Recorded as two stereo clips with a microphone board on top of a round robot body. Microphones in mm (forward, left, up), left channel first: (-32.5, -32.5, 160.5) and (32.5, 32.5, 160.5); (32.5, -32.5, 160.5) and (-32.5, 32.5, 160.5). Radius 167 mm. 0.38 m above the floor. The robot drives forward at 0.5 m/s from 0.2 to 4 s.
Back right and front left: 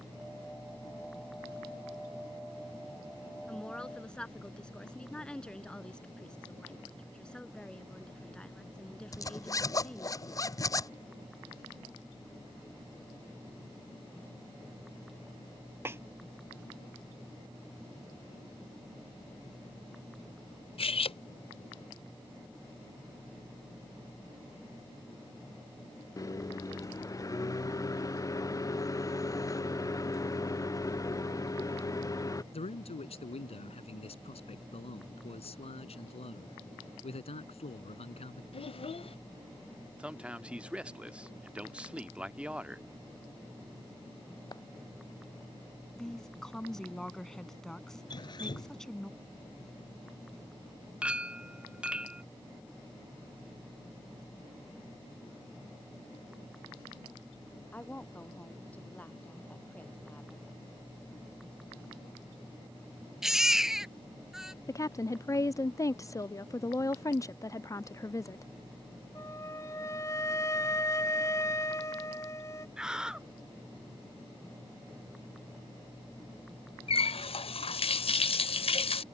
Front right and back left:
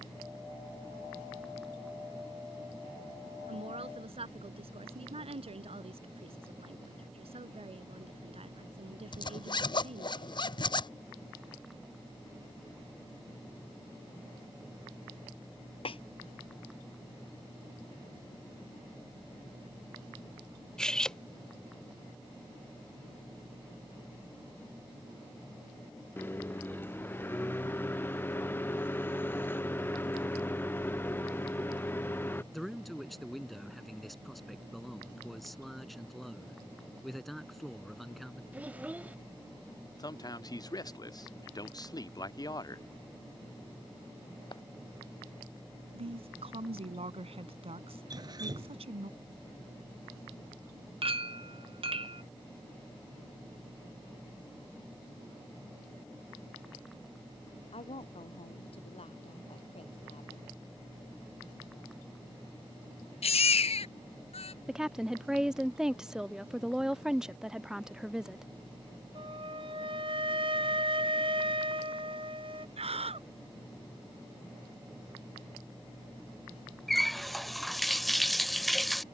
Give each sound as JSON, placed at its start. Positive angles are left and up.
{"t": 3.5, "sound": "a woman speaking", "azimuth_deg": 145}
{"t": 9.1, "sound": "a zipper", "azimuth_deg": -80}
{"t": 15.8, "sound": "a snare drum", "azimuth_deg": -20}
{"t": 20.8, "sound": "cutlery clinking", "azimuth_deg": -130}
{"t": 26.2, "sound": "a microwave", "azimuth_deg": -105}
{"t": 32.5, "sound": "a man speaking", "azimuth_deg": -135}
{"t": 38.5, "sound": "a child speaking", "azimuth_deg": -150}
{"t": 40.0, "sound": "a man speaking", "azimuth_deg": -30}
{"t": 44.5, "sound": "a clap", "azimuth_deg": -90}
{"t": 45.9, "sound": "a woman speaking", "azimuth_deg": 140}
{"t": 48.1, "sound": "dripping", "azimuth_deg": 180}
{"t": 51.0, "sound": "a clink", "azimuth_deg": 125}
{"t": 57.7, "sound": "a woman speaking", "azimuth_deg": -60}
{"t": 63.2, "sound": "a baby crying", "azimuth_deg": -40}
{"t": 64.7, "sound": "a woman speaking", "azimuth_deg": -150}
{"t": 69.2, "sound": "a flute", "azimuth_deg": 165}
{"t": 72.8, "sound": "a scream", "azimuth_deg": 130}
{"t": 76.9, "sound": "a running tap", "azimuth_deg": -135}